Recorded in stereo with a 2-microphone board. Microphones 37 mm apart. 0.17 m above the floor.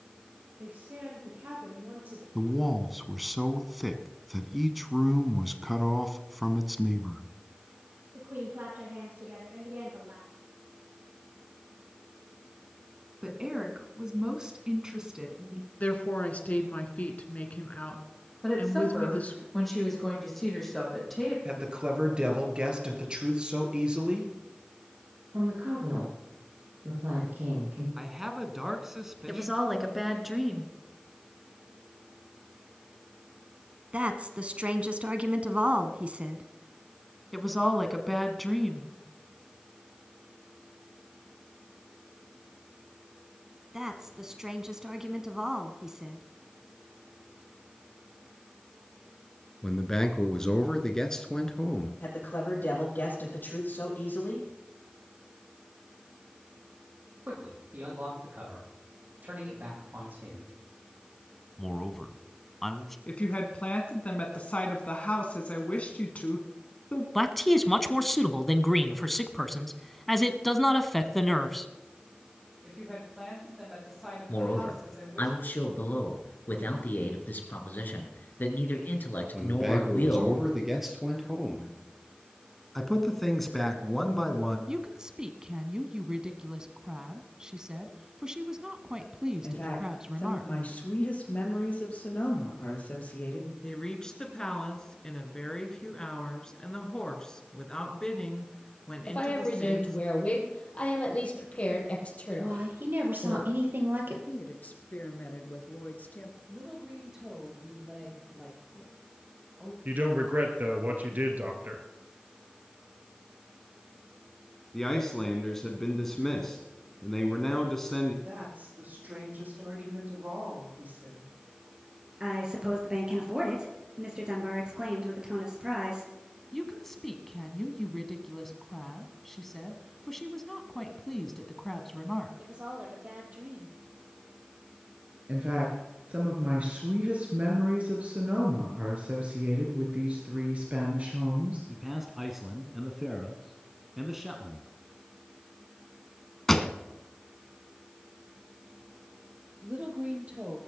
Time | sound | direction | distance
0.6 | a woman speaking | 70° right (ahead or behind) | 4 m
2.4 | a man speaking | centre (ahead or behind) | 1.2 m
8.1 | a woman speaking | 70° right (ahead or behind) | 6.5 m
13.2 | a woman speaking | 20° right (ahead or behind) | 2 m
15.8 | a woman speaking | 40° left (ahead or behind) | 2 m
18.4 | a woman speaking | 5° left (ahead or behind) | 7 m
21.4 | a man speaking | 30° right (ahead or behind) | 4 m
25.3 | a woman speaking | 65° right (ahead or behind) | 6.5 m
28.0 | a man speaking | 10° right (ahead or behind) | 1.8 m
29.3 | a woman speaking | 5° right (ahead or behind) | 2.5 m
33.9 | a woman speaking | 40° right (ahead or behind) | 1.3 m
37.3 | a woman speaking | centre (ahead or behind) | 1.7 m
43.7 | a woman speaking | 15° right (ahead or behind) | 1.2 m
49.6 | a man speaking | 15° left (ahead or behind) | 1.9 m
52.0 | a man speaking | 65° left (ahead or behind) | 7 m
57.2 | a man speaking | 55° right (ahead or behind) | 8.5 m
61.6 | a man speaking | 5° left (ahead or behind) | 1.0 m
63.1 | a woman speaking | 40° left (ahead or behind) | 1.7 m
67.2 | a man speaking | 5° left (ahead or behind) | 1.1 m
72.6 | a woman speaking | 10° right (ahead or behind) | 8 m
74.3 | a man speaking | 60° left (ahead or behind) | 3 m
79.3 | a man speaking | 5° right (ahead or behind) | 3.5 m
82.8 | a man speaking | 5° left (ahead or behind) | 1.9 m
84.7 | a woman speaking | 20° right (ahead or behind) | 1.2 m
89.4 | a woman speaking | 45° left (ahead or behind) | 5.5 m
93.6 | a woman speaking | 15° left (ahead or behind) | 2.5 m
99.1 | a woman speaking | 35° left (ahead or behind) | 5 m
102.4 | a woman speaking | 70° right (ahead or behind) | 4.5 m
104.3 | a woman speaking | 50° left (ahead or behind) | 2.5 m
106.5 | a woman speaking | 10° right (ahead or behind) | 8 m
109.8 | a man speaking | 55° right (ahead or behind) | 3 m
114.7 | a man speaking | 10° left (ahead or behind) | 1.5 m
118.2 | a woman speaking | 50° right (ahead or behind) | 8.5 m
122.2 | a woman speaking | 25° right (ahead or behind) | 3 m
126.5 | a woman speaking | 5° left (ahead or behind) | 1.5 m
132.4 | a woman speaking | 40° right (ahead or behind) | 4.5 m
135.3 | a woman speaking | 40° right (ahead or behind) | 3 m
141.7 | a man speaking | 5° right (ahead or behind) | 1.4 m
146.5 | a pop | 10° left (ahead or behind) | 1.0 m
149.6 | a woman speaking | 40° right (ahead or behind) | 4.5 m